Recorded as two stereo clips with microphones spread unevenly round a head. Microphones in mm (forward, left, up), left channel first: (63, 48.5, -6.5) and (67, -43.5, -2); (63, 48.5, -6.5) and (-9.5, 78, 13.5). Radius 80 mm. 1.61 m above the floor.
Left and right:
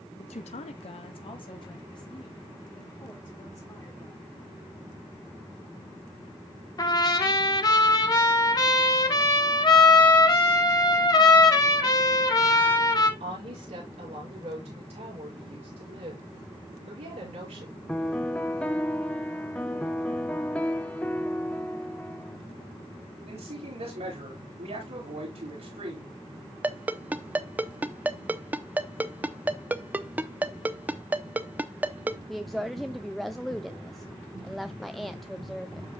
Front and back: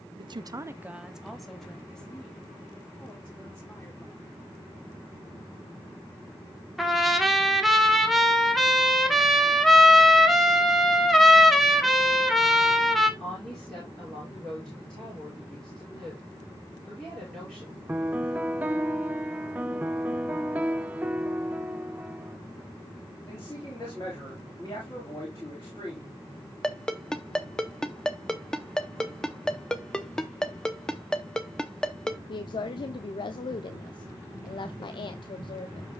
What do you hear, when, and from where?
0.2 s a woman speaking: 145° left, 0.8 m; by 4.4 s 45° left, 5.5 m
6.8 s a trumpet: 85° left, 1.3 m
13.2 s a woman speaking: 110° right, 5.5 m
17.9 s a piano: 170° left, 0.5 m
23.2 s a man speaking: 95° right, 7 m
26.6 s a ringtone: 125° right, 0.5 m
32.3 s a woman speaking: 5° left, 0.6 m